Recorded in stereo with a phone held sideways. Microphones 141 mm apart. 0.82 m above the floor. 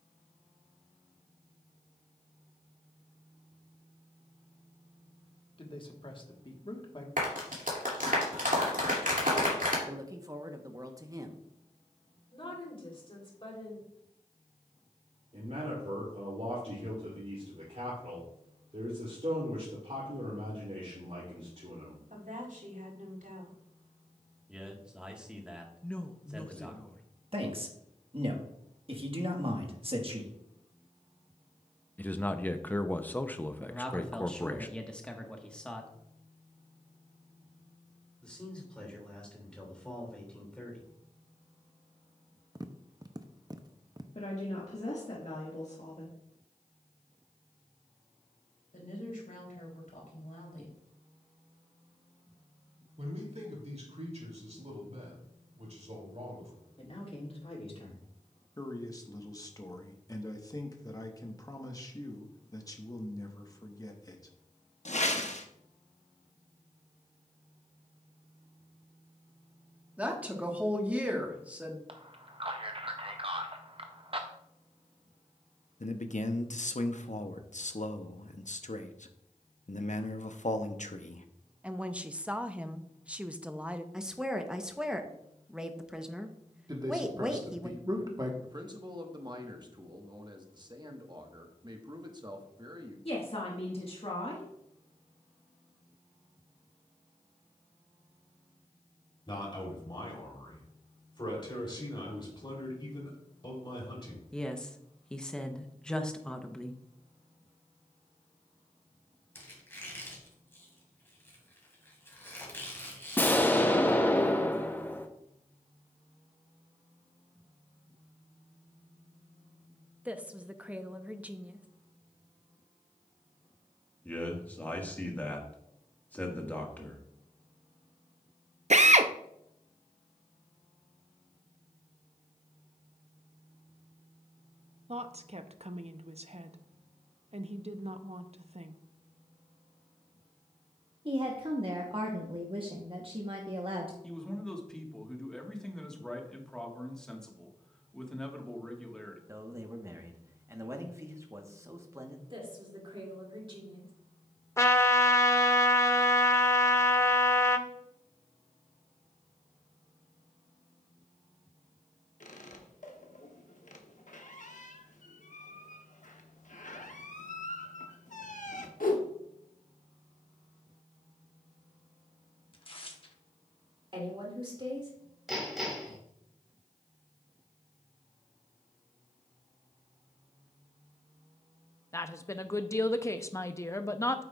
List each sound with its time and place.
5.6 s a man speaking: 40° left (ahead or behind), 1.3 m
7.2 s a clap: 70° right (ahead or behind), 2.5 m
9.9 s a woman speaking: 25° right (ahead or behind), 0.9 m
12.3 s a woman speaking: 40° left (ahead or behind), 3.5 m
15.3 s a man speaking: 55° right (ahead or behind), 2.5 m
22.1 s a woman speaking: 80° right, 5 m
24.5 s a man speaking: 5° right (ahead or behind), 1.4 m
25.8 s a woman speaking: 10° left (ahead or behind), 0.7 m
27.3 s a man speaking: 40° right (ahead or behind), 1.4 m
32.0 s a man speaking: 15° left (ahead or behind), 0.5 m
33.7 s a man speaking: 5° left (ahead or behind), 1.1 m
38.2 s a man speaking: 10° left (ahead or behind), 3 m
42.5 s tapping: 25° right (ahead or behind), 0.6 m
44.1 s a woman speaking: 55° left (ahead or behind), 1.5 m
48.7 s a woman speaking: 70° left (ahead or behind), 3.5 m
53.0 s a man speaking: 55° right (ahead or behind), 3 m
56.8 s a man speaking: 45° left (ahead or behind), 3 m
58.6 s a man speaking: 25° left (ahead or behind), 1.0 m
64.8 s a whoosh: 55° left (ahead or behind), 0.8 m
70.0 s a woman speaking: 10° right (ahead or behind), 1.3 m
71.9 s a man speaking: 40° right (ahead or behind), 0.5 m
75.8 s a man speaking: 60° left (ahead or behind), 0.8 m
81.6 s a woman speaking: 10° right (ahead or behind), 0.6 m
83.9 s a woman speaking: 5° right (ahead or behind), 0.7 m
86.7 s a man speaking: 30° right (ahead or behind), 1.3 m
88.4 s a man speaking: 30° right (ahead or behind), 1.1 m
93.0 s a woman speaking: 45° left (ahead or behind), 1.4 m
99.3 s a man speaking: 35° left (ahead or behind), 3.5 m
104.3 s a woman speaking: 5° left (ahead or behind), 0.7 m
109.3 s a squeak: 15° left (ahead or behind), 2 m
113.2 s an explosion: 15° left (ahead or behind), 0.7 m
120.0 s a woman speaking: 10° right (ahead or behind), 0.7 m
124.0 s a man speaking: 15° left (ahead or behind), 1.5 m
128.7 s a drill: 55° right (ahead or behind), 0.5 m
134.9 s a woman speaking: 50° right (ahead or behind), 0.6 m
141.1 s a woman speaking: 40° right (ahead or behind), 0.9 m
144.0 s a man speaking: 5° left (ahead or behind), 1.4 m
149.3 s a man speaking: 20° right (ahead or behind), 1.1 m
152.3 s a woman speaking: 35° right (ahead or behind), 2.5 m
154.6 s a trumpet: 20° left (ahead or behind), 0.7 m
162.2 s a squeak: 65° left (ahead or behind), 0.9 m
168.8 s a whoosh: 85° left, 1.1 m
172.5 s tearing paper: 40° left (ahead or behind), 1.0 m
173.9 s a woman speaking: 35° right (ahead or behind), 3 m
175.3 s hammering: centre (ahead or behind), 3 m
181.9 s a woman speaking: 20° left (ahead or behind), 0.6 m